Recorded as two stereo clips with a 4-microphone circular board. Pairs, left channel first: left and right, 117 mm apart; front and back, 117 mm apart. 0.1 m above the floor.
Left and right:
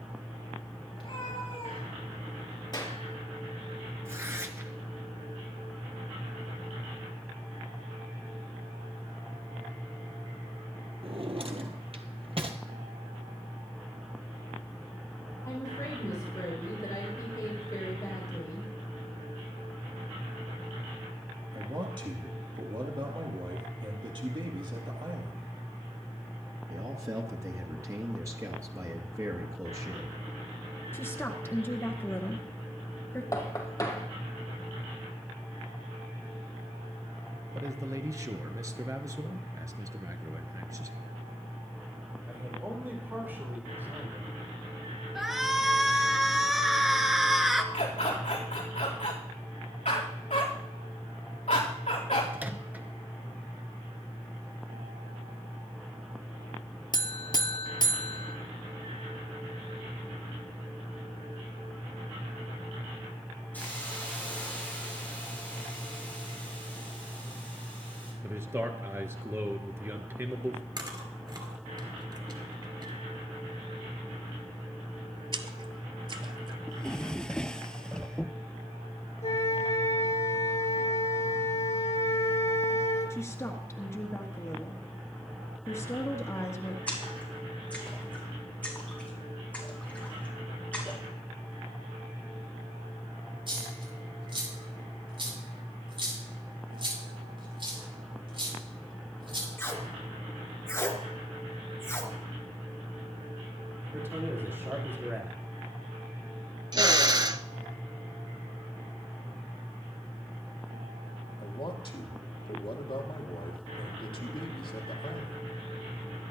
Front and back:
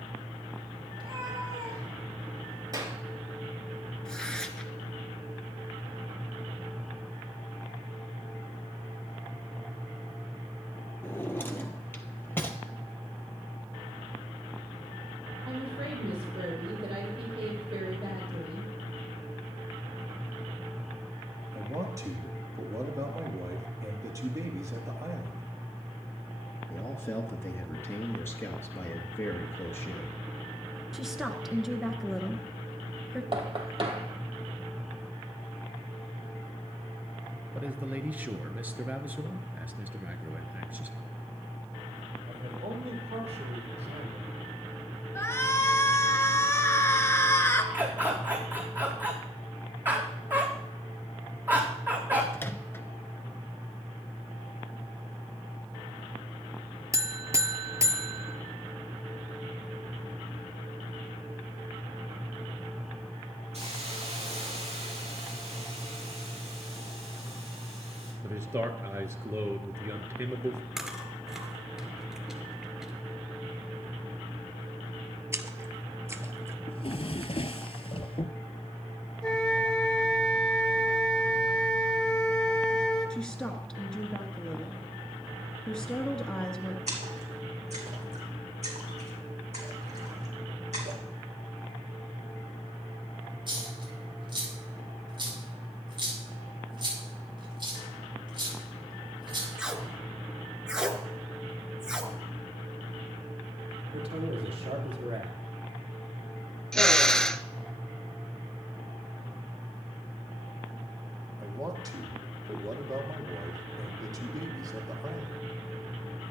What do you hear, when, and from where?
1.0 s a cat meowing: 135° left, 5.5 m; by 2.6 s 120° left, 6.5 m
2.7 s a clap: 135° left, 2.5 m
4.0 s tearing paper: 70° right, 1.2 m
11.0 s a drawer: 70° right, 1.4 m
15.4 s a woman speaking: 150° left, 4.5 m
21.5 s a man speaking: 125° right, 2.5 m
26.7 s a man speaking: 50° right, 1.8 m
30.9 s a woman speaking: 100° left, 1.3 m
33.3 s knocking: 150° left, 2.5 m
37.5 s a man speaking: 115° right, 1.2 m
42.3 s a man speaking: 160° right, 4.5 m
45.1 s a shout: 5° right, 1.1 m
47.7 s a dog barking: 110° left, 4 m
52.3 s a microwave: 35° right, 0.9 m
56.9 s a buzzer: 125° left, 0.7 m
63.5 s a hiss: 165° left, 5.5 m
68.2 s a man speaking: 135° right, 1.4 m
70.8 s chewing: 95° right, 2 m
75.3 s a splash: 120° right, 0.8 m
76.7 s a drawer: 10° left, 0.6 m
79.2 s a flute: 85° left, 2.5 m
83.1 s a woman speaking: 75° left, 1.7 m
86.9 s a splash: 165° left, 3 m
93.5 s a dropped coin: 135° right, 5 m
99.6 s tape being pulled: 110° left, 1.4 m
103.9 s a man speaking: 160° right, 3.5 m
106.7 s a drill: 80° right, 0.6 m
111.4 s a man speaking: 125° left, 3 m